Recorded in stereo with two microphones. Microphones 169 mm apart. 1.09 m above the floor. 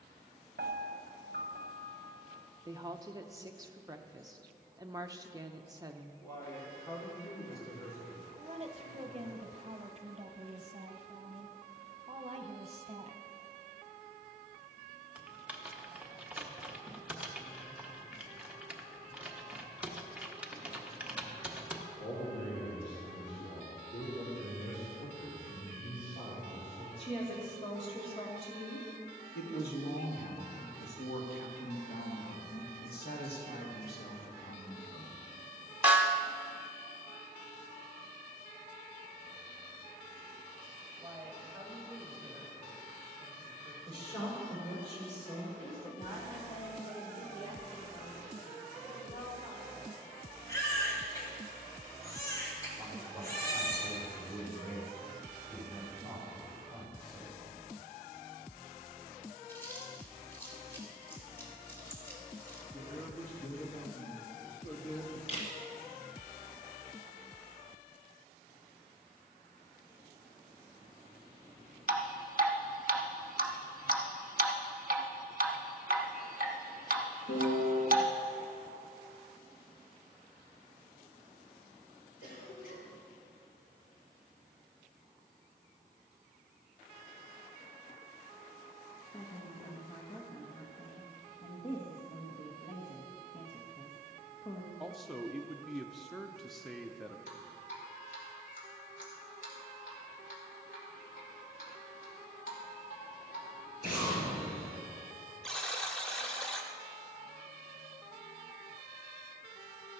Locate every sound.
0.6 s a piano: 75° right (ahead or behind), 0.7 m
2.6 s a woman speaking: 20° right (ahead or behind), 0.8 m
6.2 s a man speaking: 25° left (ahead or behind), 3 m
8.3 s a woman speaking: 40° right (ahead or behind), 0.9 m
15.2 s typing on a keyboard: 10° right (ahead or behind), 1.0 m
22.0 s a man speaking: 65° left (ahead or behind), 3.5 m
27.0 s a woman speaking: 35° left (ahead or behind), 2.5 m
29.4 s a man speaking: 75° left (ahead or behind), 2.0 m
35.8 s a snare drum: 10° right (ahead or behind), 1.0 m
41.0 s a man speaking: 15° right (ahead or behind), 2.5 m
43.9 s a woman speaking: 40° left (ahead or behind), 4 m
45.6 s a woman speaking: 60° left (ahead or behind), 4 m
50.5 s a baby crying: 15° left (ahead or behind), 3 m
52.8 s a man speaking: centre (ahead or behind), 4.5 m
59.5 s chewing: 10° left (ahead or behind), 2 m
62.7 s a man speaking: 50° left (ahead or behind), 1.5 m
65.3 s a camera shutter: 40° left (ahead or behind), 2 m
71.9 s dripping: 55° right (ahead or behind), 1.1 m
77.3 s a piano: 75° left (ahead or behind), 2.5 m
82.2 s a cough: 55° left (ahead or behind), 3 m
89.1 s a woman speaking: 30° left (ahead or behind), 1.2 m
94.8 s a man speaking: centre (ahead or behind), 0.6 m
97.3 s dripping: 55° left (ahead or behind), 2.5 m
103.8 s an explosion: 55° left (ahead or behind), 4 m
105.4 s a buzzer: 5° left (ahead or behind), 1.2 m